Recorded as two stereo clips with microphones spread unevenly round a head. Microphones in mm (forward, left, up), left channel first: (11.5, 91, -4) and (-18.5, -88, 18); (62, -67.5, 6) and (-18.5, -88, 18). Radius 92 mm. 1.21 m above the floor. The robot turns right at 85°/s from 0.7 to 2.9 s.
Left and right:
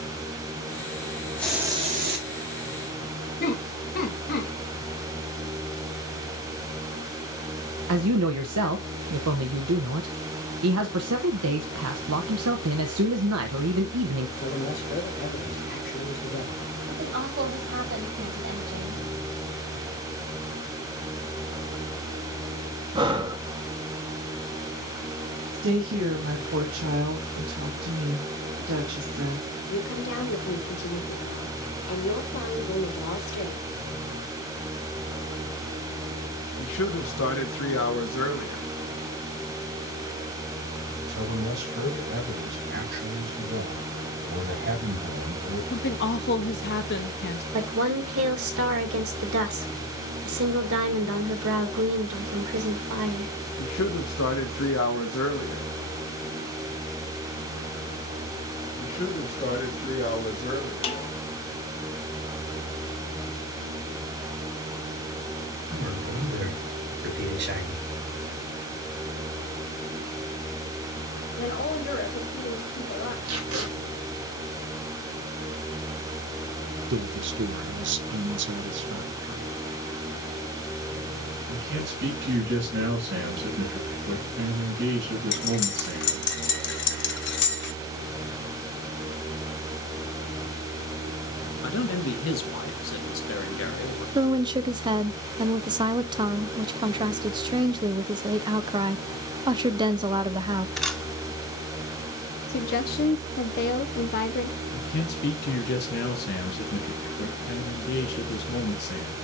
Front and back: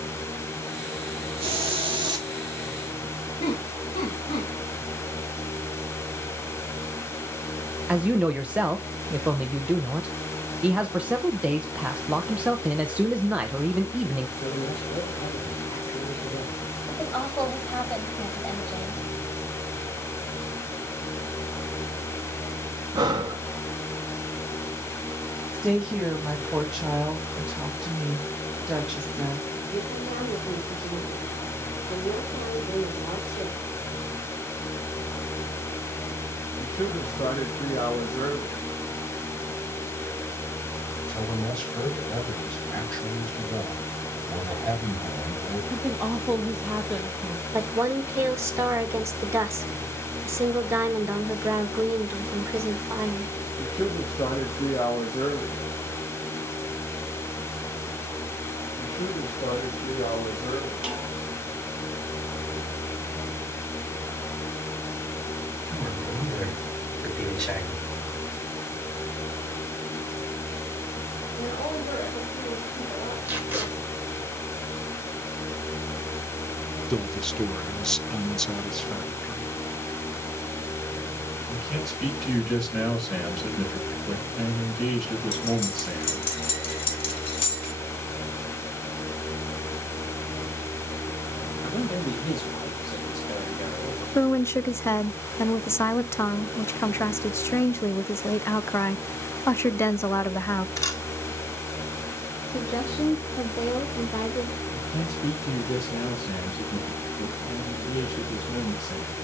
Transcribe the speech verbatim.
As you know yourself, if only you do know it, he has for several days past locked himself in as soon as night or even evening. Something awful has happened, panted Emma Jane. Stay here, my poor child, and talk to me, Duchess said. You come down with me, Virginia, and you'll find William well straight. You should have started three hours earlier. Until the most further evidence actually is developed, or the heaven-born, or... Something awful has happened, panted. Like one pale star against the dusk, a single diamond on her brow gleamed with imprisoned fire. You should have started three hours earlier. You should have started three hours earlier. What wonder, repeated Shaggy. Like all your efforts to keep it up. Still, the story was unsatisfactory. I can't speak to you just now, Sam, said Mister Pickwick. I am engaged at this moment, Sam. I don't envy his wife, said Miss Berengaria. Irwin shook his head, then with a silent tongue, which contrasted strangely with his late outcry, ushered Denzel out of the house. Suggestions have veiled and vibrated. I can't speak to you just now, Sam, said Mister Pickwick. I am engaged at this moment, Sam.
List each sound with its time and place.
1.4 s a hiss: 160° left, 1.8 m; by 2.3 s 120° right, 1.8 m
3.4 s laughter: 45° left, 2.5 m
7.9 s a man speaking: 90° right, 0.7 m
14.4 s a man speaking: 50° left, 3.5 m
16.9 s a woman speaking: 65° right, 6 m
22.9 s breathing: 155° right, 0.8 m
25.5 s a woman speaking: 85° right, 1.9 m
29.7 s a woman speaking: 80° left, 3.5 m
36.6 s a man speaking: 80° left, 1.3 m
41.1 s a man speaking: 65° right, 6 m
45.7 s a woman speaking: 110° left, 1.2 m
47.5 s a woman speaking: 105° right, 2 m
53.6 s a man speaking: 85° left, 1.3 m
58.8 s a man speaking: 30° left, 1.9 m
60.8 s a snare drum: 130° left, 1.2 m
65.7 s a man speaking: 65° right, 6 m
71.4 s a woman speaking: 50° left, 2.5 m
73.2 s tape being pulled: 95° right, 5.5 m
76.9 s a man speaking: 70° right, 0.8 m
81.5 s a man speaking: 70° right, 5 m
85.3 s cutlery clinking: 50° left, 0.9 m
91.6 s a man speaking: 75° left, 1.5 m
94.2 s a woman speaking: 30° right, 0.5 m
100.8 s a camera shutter: 15° right, 0.8 m
102.5 s a woman speaking: 70° left, 0.6 m
104.7 s a man speaking: 65° left, 1.2 m